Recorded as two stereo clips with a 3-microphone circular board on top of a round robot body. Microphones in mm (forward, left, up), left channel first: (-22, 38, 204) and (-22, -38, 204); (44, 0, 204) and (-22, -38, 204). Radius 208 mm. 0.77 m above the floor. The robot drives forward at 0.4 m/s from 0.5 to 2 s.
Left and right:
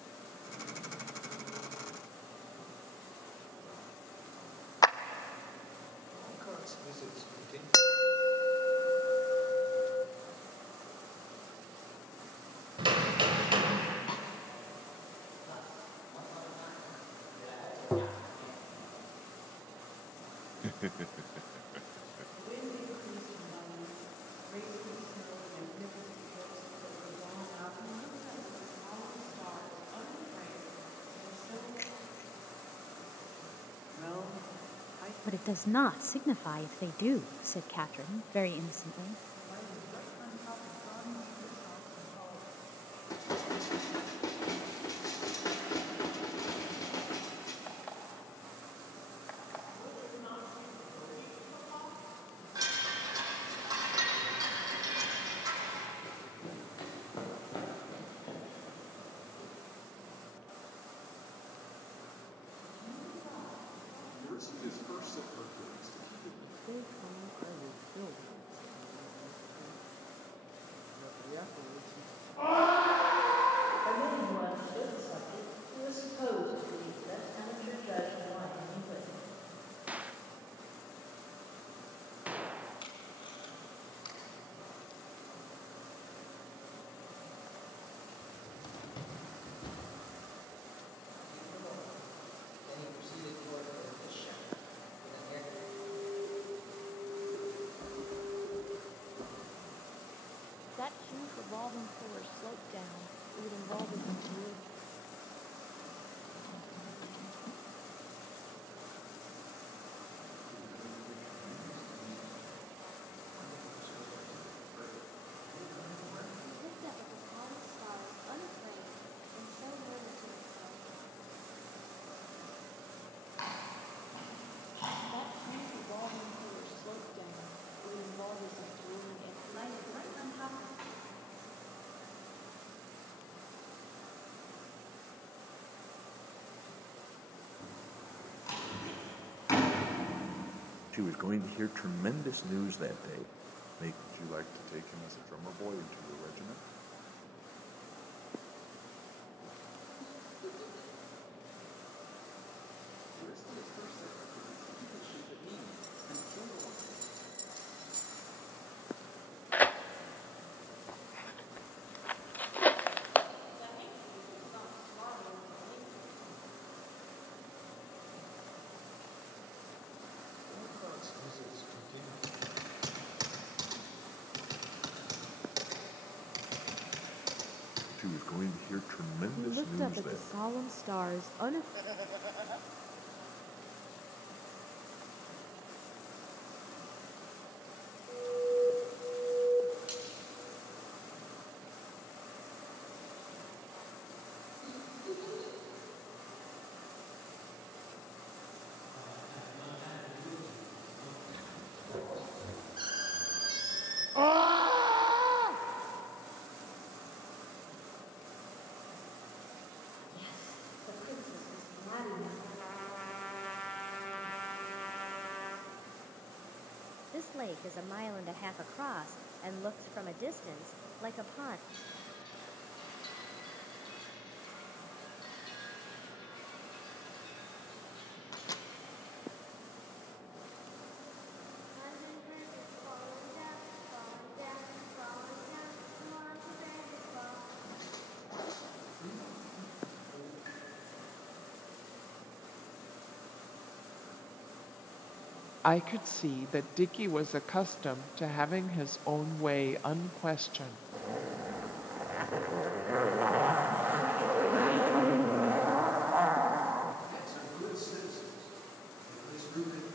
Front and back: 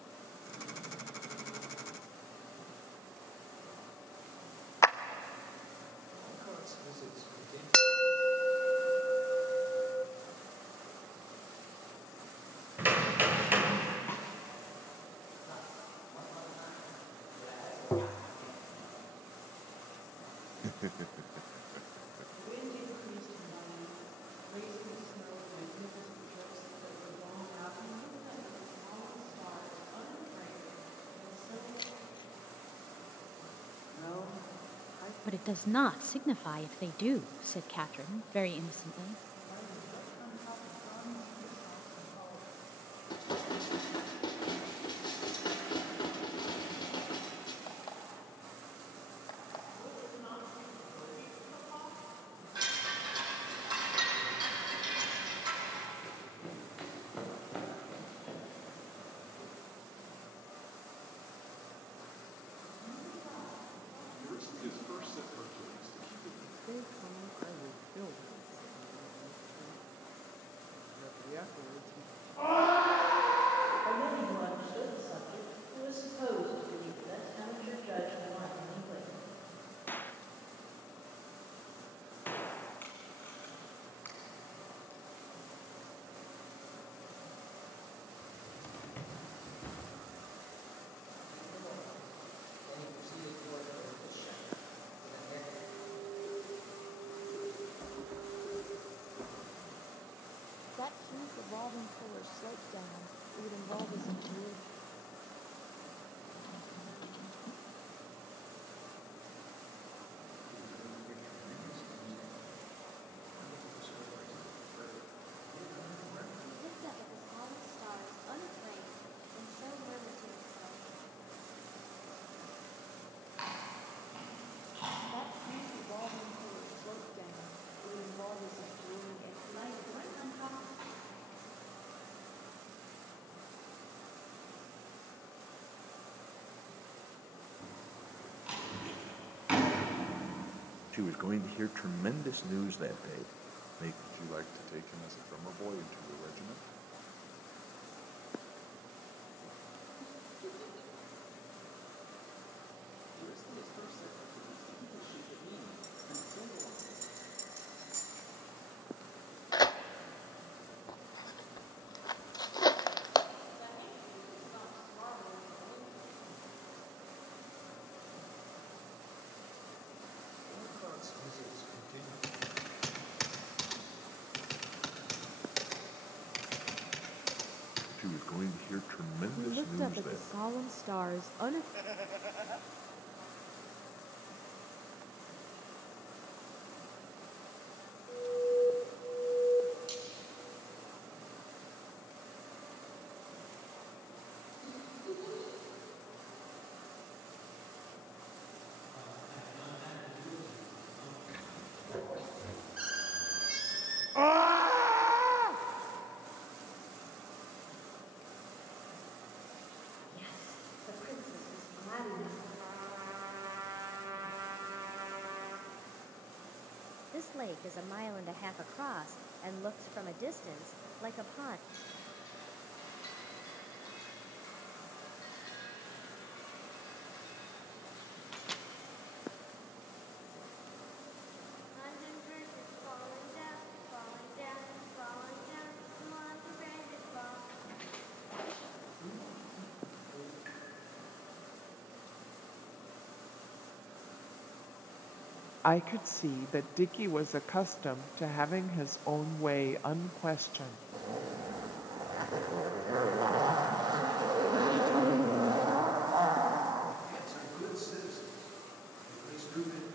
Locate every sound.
4.8 s a clap: 70° left, 0.8 m
6.1 s a man speaking: 175° left, 3.5 m
7.7 s a bell: 105° left, 0.8 m
12.8 s hammering: 85° right, 1.9 m
14.1 s a snare drum: 95° left, 1.6 m
15.5 s a man speaking: 85° left, 10 m
17.9 s tapping: 15° left, 0.6 m
20.6 s laughter: 160° right, 0.5 m
22.4 s a woman speaking: 160° right, 6 m
27.8 s a woman speaking: straight behind, 7.5 m
31.8 s keys jangling: 35° left, 0.7 m
33.9 s a man speaking: 5° right, 3 m
35.2 s a woman speaking: 85° left, 0.6 m
39.3 s a woman speaking: 35° left, 4.5 m
43.1 s dishes clattering: 45° left, 2.5 m
47.7 s an alarm clock: 20° left, 1.7 m
49.7 s a woman speaking: 100° left, 9 m
52.5 s a chime: 130° right, 6 m
56.0 s running footsteps: 120° left, 5.5 m
62.6 s a woman speaking: 125° left, 6 m
64.2 s a man speaking: 135° left, 3 m
66.4 s a woman speaking: 100° right, 1.7 m
72.4 s a scream: 85° left, 8 m
73.8 s a woman speaking: 150° left, 5 m
79.9 s a gunshot: 25° right, 0.7 m
82.8 s tape being pulled: 95° left, 2.5 m
88.2 s a cupboard door: 95° left, 3 m
91.3 s a man speaking: 70° left, 5.5 m
95.5 s an alarm: 165° right, 9 m
97.8 s a thud: 90° right, 5 m
100.8 s a woman speaking: 25° left, 0.8 m
103.5 s a drawer: 55° left, 0.7 m
110.5 s a man speaking: 155° right, 8 m
116.4 s a woman speaking: 120° right, 3 m
123.4 s chewing: 140° left, 9 m
125.1 s a woman speaking: 80° left, 2 m
129.4 s a woman speaking: 170° right, 7 m
130.8 s a snare drum: 175° left, 10 m
137.6 s a door slam: 135° left, 8.5 m
140.9 s a man speaking: 120° right, 1.1 m
144.0 s a man speaking: 125° right, 1.4 m
150.0 s a giggle: 110° left, 2.5 m
153.2 s a man speaking: 50° left, 2.5 m
155.8 s cutlery clinking: 100° right, 5.5 m
159.5 s tearing paper: 25° left, 0.7 m
163.6 s a woman speaking: 65° left, 6 m
170.5 s a man speaking: 110° right, 4 m
172.2 s typing on a keyboard: 60° right, 2 m
178.0 s a man speaking: 65° left, 1.1 m
179.4 s a woman speaking: 125° right, 0.7 m
181.7 s laughter: 105° right, 1.2 m
188.1 s an alarm: 30° right, 2.5 m
189.9 s frying: 165° right, 4.5 m
194.6 s a giggle: 70° left, 8 m
198.9 s a man speaking: 120° left, 9.5 m
201.3 s a squeak: 80° right, 4.5 m
204.2 s a scream: 100° right, 1.5 m
210.1 s a woman speaking: 100° left, 4.5 m
212.4 s a trumpet: 170° left, 2 m
217.1 s a woman speaking: 130° right, 0.9 m
221.7 s a chime: 75° left, 7.5 m
228.3 s a microwave: 115° left, 0.9 m
231.7 s singing: 40° right, 2.5 m
237.5 s a splash: 100° left, 1.4 m
239.0 s a woman speaking: 100° left, 4 m
240.4 s tapping: 130° left, 5 m
245.6 s a woman speaking: 35° left, 0.6 m
250.9 s a zipper: 155° right, 1.9 m
257.1 s a man speaking: 120° left, 7.5 m